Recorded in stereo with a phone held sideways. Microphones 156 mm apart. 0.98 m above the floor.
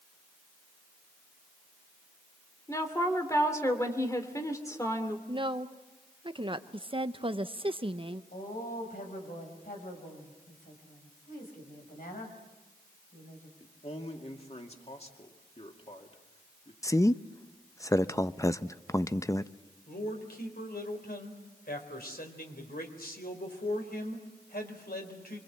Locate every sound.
2.7 s a woman speaking: 20° left (ahead or behind), 2.5 m
5.3 s a woman speaking: 35° right (ahead or behind), 0.8 m
6.7 s a woman speaking: 35° right (ahead or behind), 0.8 m
8.3 s a woman speaking: 70° left (ahead or behind), 5.5 m
13.6 s a man speaking: 40° left (ahead or behind), 2 m
16.8 s a man speaking: 20° left (ahead or behind), 0.5 m
19.9 s a man speaking: 85° left, 3.5 m